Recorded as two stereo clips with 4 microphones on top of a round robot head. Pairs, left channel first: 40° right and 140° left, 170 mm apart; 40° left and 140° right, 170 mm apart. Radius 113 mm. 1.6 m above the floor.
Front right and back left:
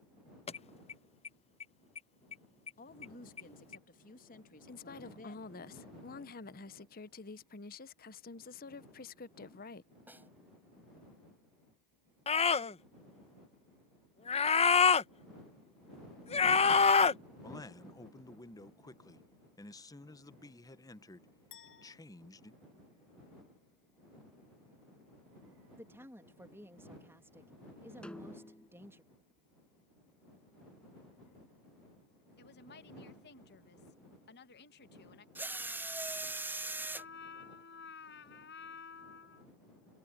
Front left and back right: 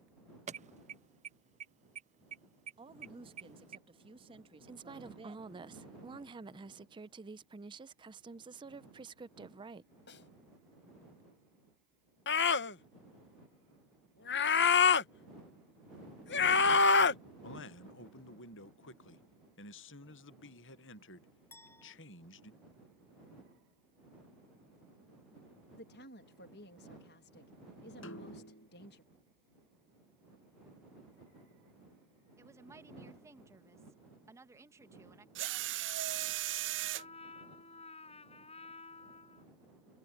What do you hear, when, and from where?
0.5 s an alarm: 95° right
2.8 s a woman speaking: 80° right
4.7 s a woman speaking: 80° right
10.1 s a snare drum: 60° left
12.3 s a scream: 20° left
17.4 s a man speaking: 30° left
21.5 s a clink: 40° right
25.8 s a woman speaking: 65° left
28.0 s a snare drum: 45° left
32.4 s a woman speaking: 65° right
35.4 s a drill: 140° right
37.0 s a trumpet: 15° right